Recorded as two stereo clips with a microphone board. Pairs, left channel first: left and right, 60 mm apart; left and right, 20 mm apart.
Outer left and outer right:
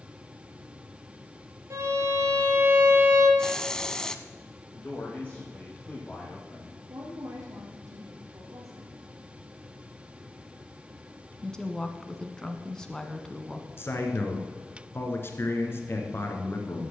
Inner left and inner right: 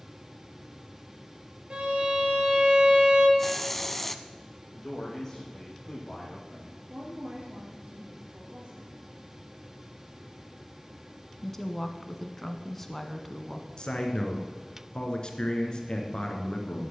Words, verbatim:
The door instantly flew wide open. Cynthia walked with a drunken swagger to the wall. Side note, all experience at bottom liberal.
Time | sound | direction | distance
1.7 | a violin | 55° right (ahead or behind) | 2.5 m
3.4 | a hiss | 10° left (ahead or behind) | 0.7 m
4.7 | a man speaking | 25° left (ahead or behind) | 7 m
6.9 | a woman speaking | 75° right (ahead or behind) | 4 m
11.4 | a woman speaking | 10° left (ahead or behind) | 1.3 m
13.8 | a man speaking | 40° left (ahead or behind) | 2 m